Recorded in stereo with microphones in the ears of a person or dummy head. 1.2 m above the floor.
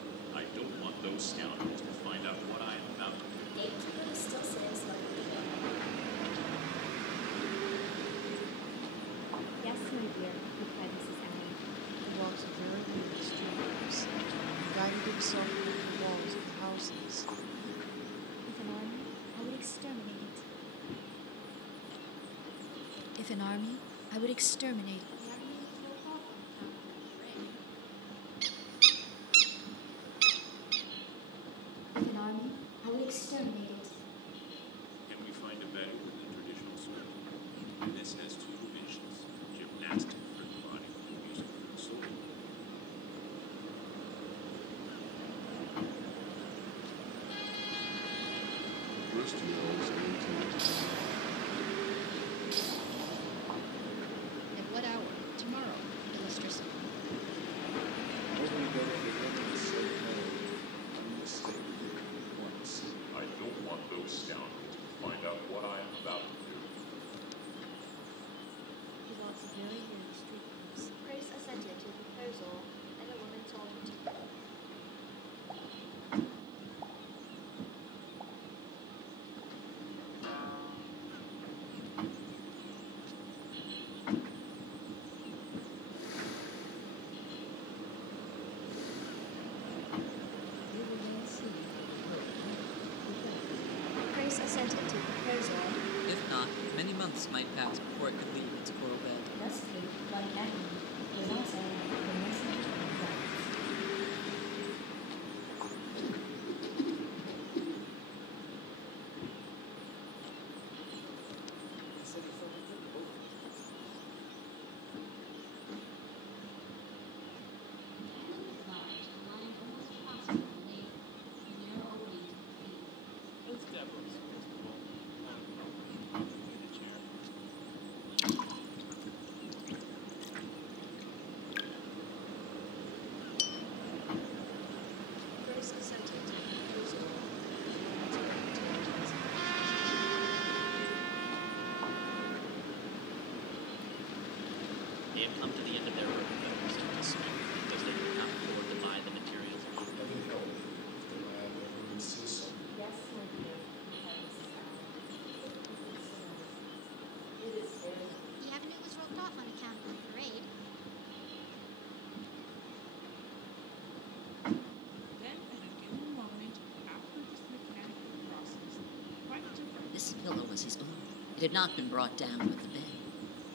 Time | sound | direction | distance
0.3 | a man speaking | 80° right | 2.5 m
3.5 | a woman speaking | 60° left (ahead or behind) | 6 m
9.6 | a woman speaking | 40° left (ahead or behind) | 1.2 m
12.1 | a woman speaking | 75° right (ahead or behind) | 0.9 m
18.5 | a woman speaking | 10° right (ahead or behind) | 1.3 m
23.2 | a woman speaking | 60° left (ahead or behind) | 0.8 m
25.1 | a woman speaking | 70° left (ahead or behind) | 3 m
28.4 | a bird | 60° right (ahead or behind) | 1.0 m
31.9 | a woman speaking | 85° left | 3.5 m
35.1 | a man speaking | 65° left (ahead or behind) | 3 m
47.2 | a trumpet | 35° left (ahead or behind) | 10 m
49.0 | a man speaking | 60° right (ahead or behind) | 1.0 m
50.6 | an explosion | 30° right (ahead or behind) | 5 m
54.6 | a woman speaking | 45° right (ahead or behind) | 1.3 m
58.4 | a man speaking | 60° right (ahead or behind) | 2.5 m
63.1 | a man speaking | 20° left (ahead or behind) | 4 m
69.1 | a woman speaking | 55° right (ahead or behind) | 1.7 m
71.0 | a woman speaking | 5° left (ahead or behind) | 4 m
74.1 | a pop | 15° right (ahead or behind) | 5.5 m
80.2 | a snare drum | 85° left | 8 m
85.9 | a whoosh | 80° left | 6 m
90.7 | a man speaking | 80° left | 1.8 m
94.1 | a woman speaking | 55° right (ahead or behind) | 3 m
96.1 | a man speaking | 80° left | 1.3 m
99.3 | a woman speaking | 20° left (ahead or behind) | 9.5 m
105.9 | a whoosh | 60° left (ahead or behind) | 4.5 m
111.9 | a man speaking | 50° left (ahead or behind) | 3 m
118.1 | a woman speaking | 35° right (ahead or behind) | 9.5 m
123.5 | a man speaking | 30° left (ahead or behind) | 1.8 m
128.2 | a splash | 55° left (ahead or behind) | 3 m
133.4 | a bell | 80° left | 0.8 m
135.4 | a woman speaking | 85° right | 5 m
139.2 | a trumpet | 70° right (ahead or behind) | 4.5 m
145.1 | a man speaking | 80° right | 2 m
150.0 | a man speaking | 45° left (ahead or behind) | 6.5 m
152.8 | a woman speaking | 20° left (ahead or behind) | 7 m
158.4 | a woman speaking | 70° right (ahead or behind) | 1.5 m
165.2 | a woman speaking | 45° right (ahead or behind) | 2 m
169.9 | a woman speaking | 60° left (ahead or behind) | 1.2 m